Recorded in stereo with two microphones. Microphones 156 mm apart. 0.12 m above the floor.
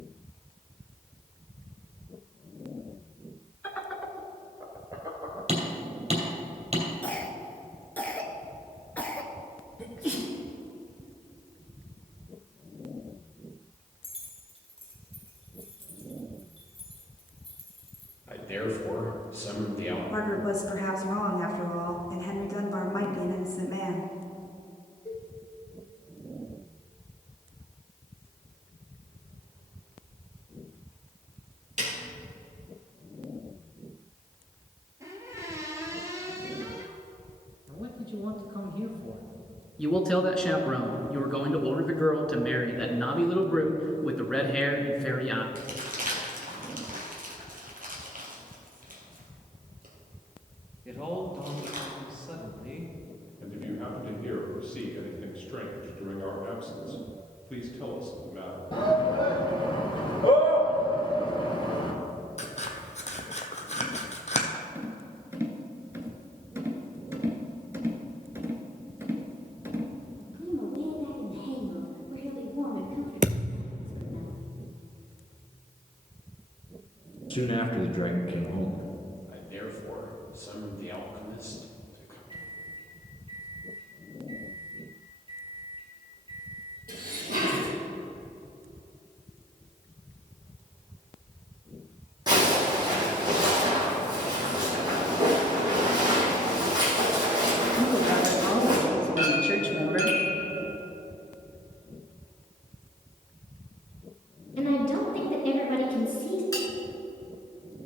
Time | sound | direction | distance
3.6 | laughter | 15° left (ahead or behind) | 1.1 m
5.5 | hammering | 45° right (ahead or behind) | 2.5 m
7.0 | a cough | 10° left (ahead or behind) | 1.5 m
9.8 | a sneeze | centre (ahead or behind) | 1.7 m
14.0 | keys jangling | 35° left (ahead or behind) | 2.5 m
18.3 | a man speaking | 15° left (ahead or behind) | 2.5 m
20.1 | a woman speaking | 20° left (ahead or behind) | 1.2 m
25.1 | a cowbell | 15° left (ahead or behind) | 3 m
31.8 | a snare drum | 50° right (ahead or behind) | 3 m
35.0 | a squeak | 20° right (ahead or behind) | 1.3 m
37.7 | a man speaking | 30° right (ahead or behind) | 1.7 m
39.8 | a man speaking | 5° left (ahead or behind) | 1.2 m
45.5 | crumpling | 65° right (ahead or behind) | 2.5 m
50.9 | a man speaking | 5° right (ahead or behind) | 2 m
53.4 | a man speaking | 5° left (ahead or behind) | 3 m
58.7 | a shout | 35° left (ahead or behind) | 2 m
62.4 | scissors | 50° left (ahead or behind) | 1.0 m
64.8 | a rattle | 15° right (ahead or behind) | 1.1 m
70.2 | a woman speaking | 35° right (ahead or behind) | 2 m
73.2 | a thud | 55° right (ahead or behind) | 0.7 m
77.3 | a man speaking | 35° left (ahead or behind) | 1.3 m
79.3 | a man speaking | 15° left (ahead or behind) | 3 m
82.3 | a microwave | 35° right (ahead or behind) | 2 m
86.9 | dishes clattering | 70° right (ahead or behind) | 3 m
92.3 | a zipper | 30° right (ahead or behind) | 3.5 m
97.8 | a woman speaking | 10° left (ahead or behind) | 1.5 m
99.2 | a clink | 55° right (ahead or behind) | 3 m
104.6 | a woman speaking | 35° left (ahead or behind) | 2 m
106.5 | a bell | 25° left (ahead or behind) | 1.9 m